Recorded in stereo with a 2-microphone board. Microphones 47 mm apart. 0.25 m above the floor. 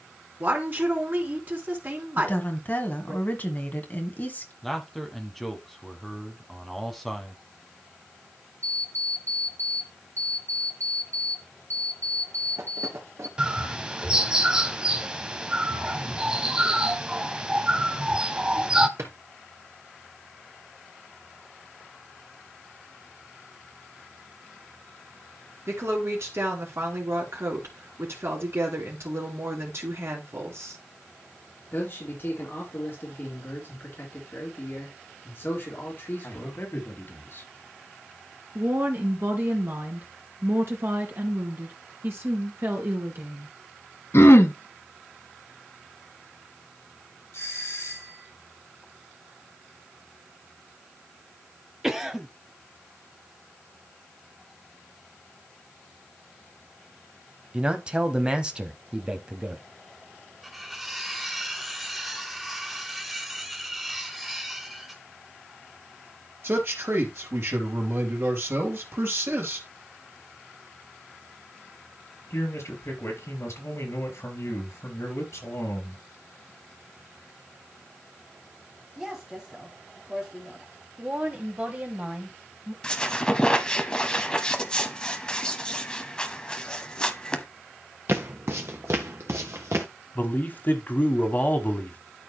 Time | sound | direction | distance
0.4 | a woman speaking | 45° right (ahead or behind) | 3 m
2.2 | a woman speaking | 35° left (ahead or behind) | 1.9 m
4.6 | a man speaking | centre (ahead or behind) | 1.5 m
8.6 | an alarm clock | 80° right | 2 m
13.4 | a bird | 20° right (ahead or behind) | 0.8 m
19.0 | a drawer | 80° right | 3.5 m
25.7 | a woman speaking | 65° right (ahead or behind) | 3.5 m
31.7 | a man speaking | 50° left (ahead or behind) | 3.5 m
36.2 | a man speaking | 50° left (ahead or behind) | 2 m
38.5 | a woman speaking | 60° right (ahead or behind) | 3 m
44.1 | throat clearing | 65° left (ahead or behind) | 1.0 m
47.3 | a doorbell | 65° left (ahead or behind) | 8 m
51.8 | a cough | 10° right (ahead or behind) | 1.1 m
57.5 | a man speaking | 20° right (ahead or behind) | 1.1 m
60.4 | cutlery clinking | 5° right (ahead or behind) | 1.6 m
66.4 | a man speaking | 60° right (ahead or behind) | 3.5 m
72.3 | a man speaking | 70° left (ahead or behind) | 4 m
79.0 | a woman speaking | 5° right (ahead or behind) | 1.9 m
81.0 | a woman speaking | 30° right (ahead or behind) | 1.5 m
82.8 | a squeak | 20° left (ahead or behind) | 1.0 m
88.1 | footsteps | 50° right (ahead or behind) | 1.3 m
90.2 | a man speaking | 40° left (ahead or behind) | 1.5 m